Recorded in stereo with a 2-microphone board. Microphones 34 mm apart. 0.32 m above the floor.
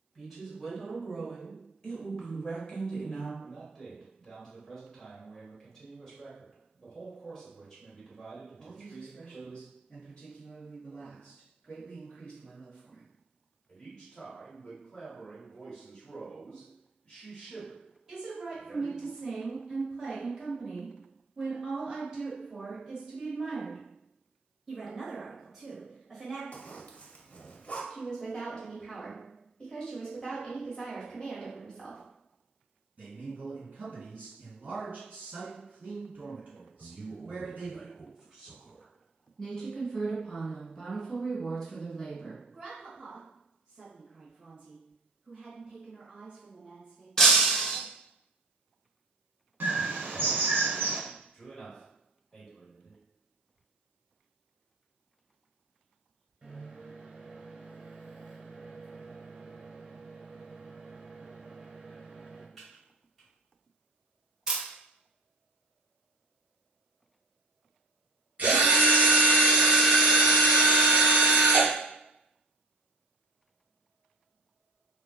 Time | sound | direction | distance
0.1 | a woman speaking | centre (ahead or behind) | 1.7 m
1.8 | a woman speaking | 25° left (ahead or behind) | 1.3 m
3.4 | a man speaking | 15° left (ahead or behind) | 1.2 m
8.6 | a man speaking | 30° left (ahead or behind) | 1.3 m
13.7 | a man speaking | 15° left (ahead or behind) | 1.4 m
18.1 | a woman speaking | 20° right (ahead or behind) | 1.3 m
24.7 | a woman speaking | 5° right (ahead or behind) | 1.1 m
26.5 | a zipper | 45° left (ahead or behind) | 0.6 m
27.9 | a woman speaking | 25° left (ahead or behind) | 1.3 m
33.0 | a man speaking | 50° right (ahead or behind) | 2.0 m
36.8 | a man speaking | 20° right (ahead or behind) | 1.5 m
39.4 | a woman speaking | 20° left (ahead or behind) | 1.1 m
42.5 | a woman speaking | 20° right (ahead or behind) | 1.0 m
47.2 | breaking glass | 10° left (ahead or behind) | 0.6 m
49.6 | a bird | 85° right | 0.7 m
51.3 | a man speaking | centre (ahead or behind) | 1.3 m
56.4 | a microwave | 25° right (ahead or behind) | 1.3 m
62.6 | typing on a keyboard | centre (ahead or behind) | 1.8 m
64.5 | a camera shutter | 20° right (ahead or behind) | 0.8 m
68.4 | a drill | 40° right (ahead or behind) | 1.0 m